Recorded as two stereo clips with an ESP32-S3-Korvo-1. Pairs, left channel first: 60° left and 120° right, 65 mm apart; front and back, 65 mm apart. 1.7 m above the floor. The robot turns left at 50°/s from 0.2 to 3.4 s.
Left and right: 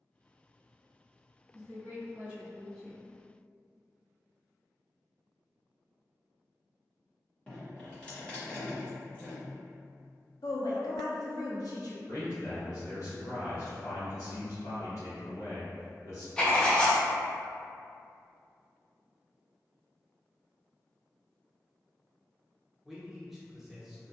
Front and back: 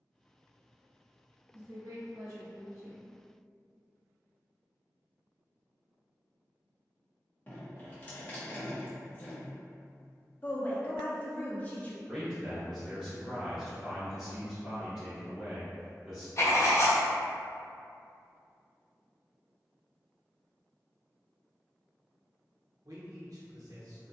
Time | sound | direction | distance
1.5 | a woman speaking | 155° right | 0.9 m
7.5 | dripping | 15° left | 1.2 m
10.4 | a woman speaking | 60° left | 0.7 m
12.1 | a man speaking | 95° left | 0.8 m
16.4 | writing | 15° right | 0.5 m
22.9 | a man speaking | 155° left | 0.8 m